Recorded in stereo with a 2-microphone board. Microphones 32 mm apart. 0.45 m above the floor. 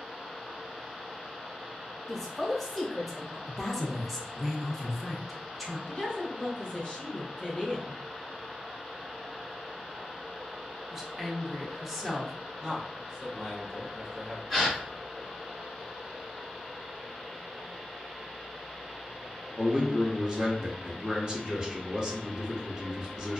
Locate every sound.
2.1 s a woman speaking: 5° left (ahead or behind), 1.1 m
3.5 s a woman speaking: 5° left (ahead or behind), 0.7 m
5.9 s a woman speaking: 35° left (ahead or behind), 1.7 m
10.9 s a woman speaking: 5° right (ahead or behind), 0.7 m
12.6 s a man speaking: 15° right (ahead or behind), 1.0 m
14.5 s a gasp: 5° right (ahead or behind), 1.4 m
19.6 s a man speaking: 25° right (ahead or behind), 0.8 m